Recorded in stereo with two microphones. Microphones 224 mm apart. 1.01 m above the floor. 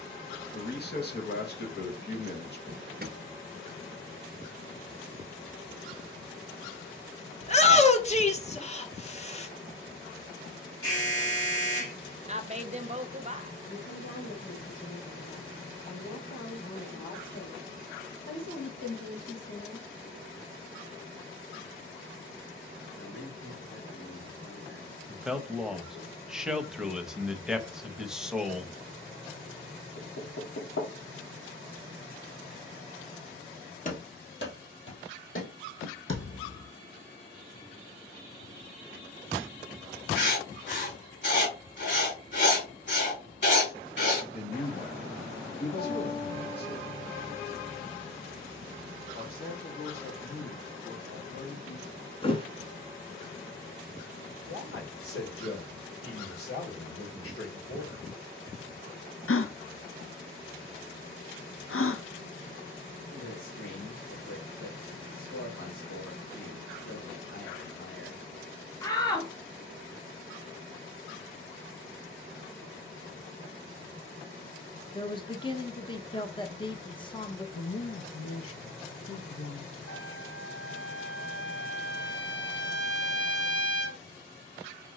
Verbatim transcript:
The recess had lasted but a few minutes. Oh, jeez! I made them both goodbye. Because I live here for two years. And one hour is one of God's favorites. Have you seen Miss Jerusalem singing? He felt lost, shelterless in the depths of his soul. Why? Said Joe, eating the salad and looking straight before her. He heard screams, the brick clicked, score upon score flew, building higher and higher. Ow! There was beginning to be felt that deeply somber movement to the room.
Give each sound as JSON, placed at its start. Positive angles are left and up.
{"t": 0.5, "sound": "a man speaking", "side_deg": 50, "distance_m": 1.2}
{"t": 2.7, "sound": "a drawer", "side_deg": -45, "distance_m": 0.6}
{"t": 7.4, "sound": "a shout", "side_deg": 30, "distance_m": 0.9}
{"t": 10.8, "sound": "an alarm", "side_deg": 80, "distance_m": 3.0}
{"t": 12.3, "sound": "a woman speaking", "side_deg": -30, "distance_m": 0.7}
{"t": 13.7, "sound": "a woman speaking", "side_deg": 60, "distance_m": 2.5}
{"t": 18.2, "sound": "a woman speaking", "side_deg": 60, "distance_m": 3.0}
{"t": 22.9, "sound": "a man speaking", "side_deg": 70, "distance_m": 3.0}
{"t": 25.1, "sound": "a man speaking", "side_deg": -5, "distance_m": 0.7}
{"t": 30.0, "sound": "knocking", "side_deg": 65, "distance_m": 0.8}
{"t": 33.9, "sound": "running footsteps", "side_deg": 40, "distance_m": 1.7}
{"t": 36.1, "sound": "a thud", "side_deg": 65, "distance_m": 2.0}
{"t": 40.1, "sound": "writing", "side_deg": 55, "distance_m": 2.5}
{"t": 44.3, "sound": "a man speaking", "side_deg": 45, "distance_m": 1.6}
{"t": 45.8, "sound": "a guitar", "side_deg": 60, "distance_m": 3.0}
{"t": 49.1, "sound": "a man speaking", "side_deg": 40, "distance_m": 2.0}
{"t": 52.2, "sound": "a thud", "side_deg": 25, "distance_m": 1.0}
{"t": 54.5, "sound": "a man speaking", "side_deg": 80, "distance_m": 3.0}
{"t": 59.3, "sound": "a gasp", "side_deg": 70, "distance_m": 0.6}
{"t": 63.1, "sound": "a man speaking", "side_deg": 70, "distance_m": 2.0}
{"t": 68.8, "sound": "a shout", "side_deg": 15, "distance_m": 0.7}
{"t": 74.9, "sound": "a man speaking", "side_deg": 20, "distance_m": 0.8}
{"t": 77.5, "sound": "a man speaking", "side_deg": 80, "distance_m": 0.8}
{"t": 79.9, "sound": "a trumpet", "side_deg": 60, "distance_m": 1.8}